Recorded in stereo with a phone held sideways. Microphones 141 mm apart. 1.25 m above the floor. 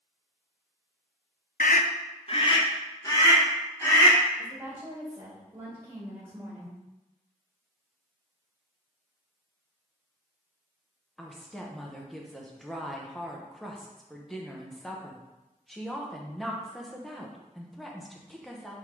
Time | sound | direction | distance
1.6 | a scream | 80° left | 0.6 m
4.4 | a woman speaking | 5° right (ahead or behind) | 2 m
11.2 | a woman speaking | 5° left (ahead or behind) | 1.0 m